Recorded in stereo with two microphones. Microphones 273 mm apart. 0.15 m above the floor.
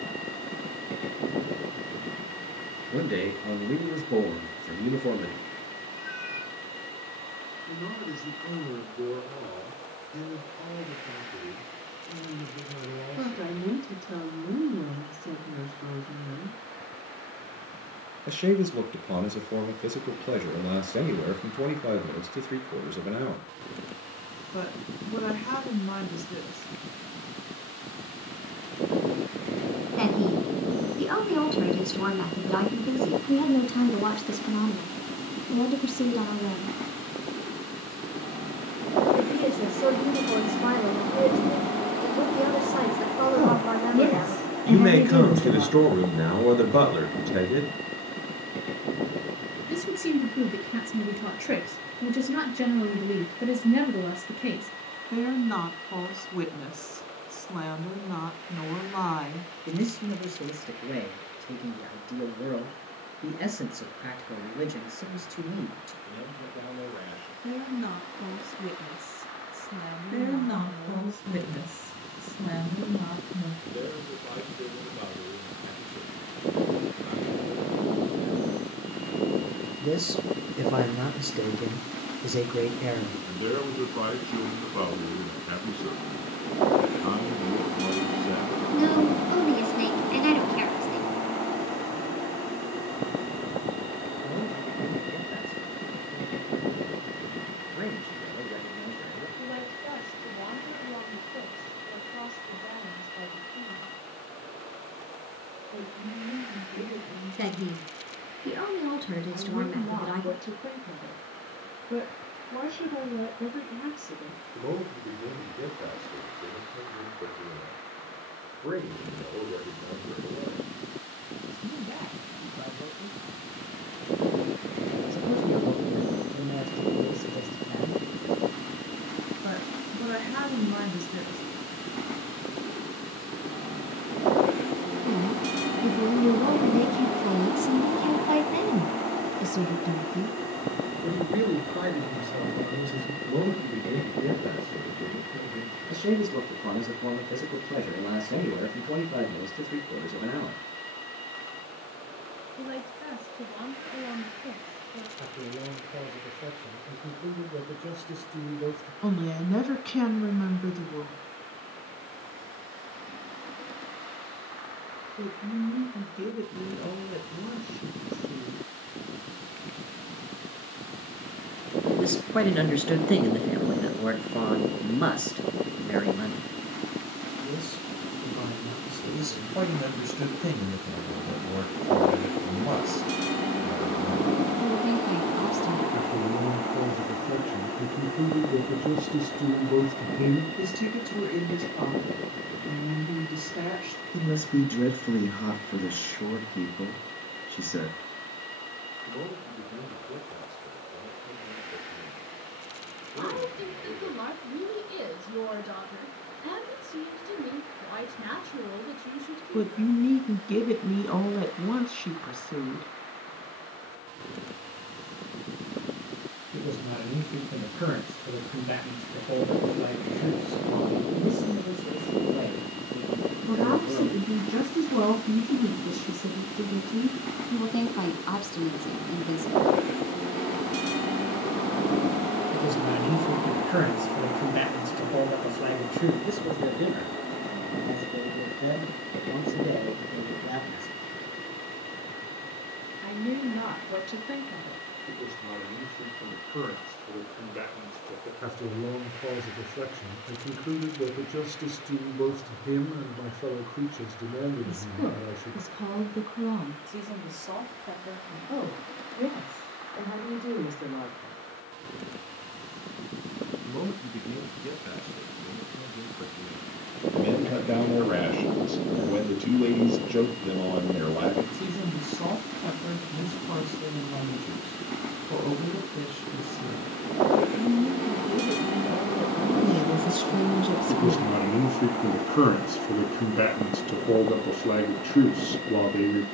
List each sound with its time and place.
2.9 s a man speaking: 45° right (ahead or behind), 2 m
5.9 s a cat meowing: 40° right (ahead or behind), 5 m
7.7 s a man speaking: 30° right (ahead or behind), 6.5 m
13.2 s a woman speaking: 55° right (ahead or behind), 6 m
18.3 s a man speaking: 30° right (ahead or behind), 2.0 m
24.5 s a woman speaking: 25° left (ahead or behind), 1.3 m
30.0 s a woman speaking: 5° left (ahead or behind), 2.0 m
33.3 s a woman speaking: 20° left (ahead or behind), 1.4 m
39.1 s a woman speaking: 40° right (ahead or behind), 5.5 m
43.4 s a woman speaking: 20° right (ahead or behind), 2.5 m
44.7 s a man speaking: 55° right (ahead or behind), 2 m
49.7 s a woman speaking: 10° right (ahead or behind), 3 m
55.1 s a woman speaking: centre (ahead or behind), 1.2 m
59.7 s a man speaking: 35° right (ahead or behind), 2.0 m
66.0 s a man speaking: 60° right (ahead or behind), 4 m
67.4 s a woman speaking: 35° right (ahead or behind), 1.4 m
70.1 s a woman speaking: 40° right (ahead or behind), 3 m
73.6 s a man speaking: 20° right (ahead or behind), 2 m
79.8 s a man speaking: 35° right (ahead or behind), 2.5 m
83.3 s a man speaking: 20° right (ahead or behind), 1.4 m
88.7 s a woman speaking: 30° left (ahead or behind), 1.5 m
94.2 s a man speaking: 5° right (ahead or behind), 2 m
99.4 s a woman speaking: 30° right (ahead or behind), 4 m
105.7 s a woman speaking: 50° right (ahead or behind), 5.5 m
107.4 s a woman speaking: 40° right (ahead or behind), 2 m
109.3 s a woman speaking: 30° right (ahead or behind), 6 m
114.5 s a man speaking: 40° right (ahead or behind), 4 m
121.5 s a man speaking: 20° right (ahead or behind), 1.3 m
125.1 s a man speaking: 25° right (ahead or behind), 5 m
129.4 s a woman speaking: 50° right (ahead or behind), 1.9 m
135.0 s a woman speaking: 30° right (ahead or behind), 1.3 m
141.0 s a man speaking: 55° right (ahead or behind), 2.5 m
143.2 s a man speaking: 35° right (ahead or behind), 3.5 m
145.9 s a man speaking: 30° right (ahead or behind), 6 m
152.6 s a woman speaking: 5° right (ahead or behind), 2.5 m
155.2 s a man speaking: 25° right (ahead or behind), 3 m
159.0 s a woman speaking: centre (ahead or behind), 1.2 m
165.2 s a woman speaking: 40° right (ahead or behind), 1.9 m
171.9 s a man speaking: 5° left (ahead or behind), 1.9 m
177.4 s a man speaking: 60° right (ahead or behind), 4 m
179.0 s a man speaking: 15° right (ahead or behind), 2 m
184.6 s a woman speaking: 25° right (ahead or behind), 1.3 m
185.9 s a man speaking: 30° right (ahead or behind), 1.2 m
190.6 s a woman speaking: 35° right (ahead or behind), 2.5 m
194.1 s a man speaking: 10° left (ahead or behind), 2.0 m
199.1 s a man speaking: 40° right (ahead or behind), 5 m
203.2 s a woman speaking: 60° right (ahead or behind), 2.5 m
209.5 s a woman speaking: 5° left (ahead or behind), 1.0 m
216.5 s a man speaking: 70° right (ahead or behind), 3 m
221.1 s a man speaking: 50° right (ahead or behind), 4 m
223.5 s a woman speaking: 60° right (ahead or behind), 2.5 m
227.5 s a woman speaking: 20° left (ahead or behind), 1.0 m
232.5 s a man speaking: 65° right (ahead or behind), 3.5 m
236.2 s a man speaking: 50° right (ahead or behind), 2.5 m
243.0 s a woman speaking: 40° right (ahead or behind), 2.5 m
245.1 s a man speaking: 35° right (ahead or behind), 3.5 m
248.4 s a man speaking: 15° right (ahead or behind), 2 m
254.7 s a woman speaking: 20° right (ahead or behind), 1.3 m
256.9 s a woman speaking: 40° right (ahead or behind), 4 m
258.5 s a woman speaking: 45° right (ahead or behind), 6 m
263.7 s a man speaking: 10° right (ahead or behind), 1.4 m
267.1 s a man speaking: 30° right (ahead or behind), 4 m
271.5 s a woman speaking: 25° right (ahead or behind), 4 m
277.3 s a woman speaking: 20° right (ahead or behind), 3.5 m
279.6 s a woman speaking: 20° right (ahead or behind), 1.1 m
280.9 s a man speaking: 25° left (ahead or behind), 1.4 m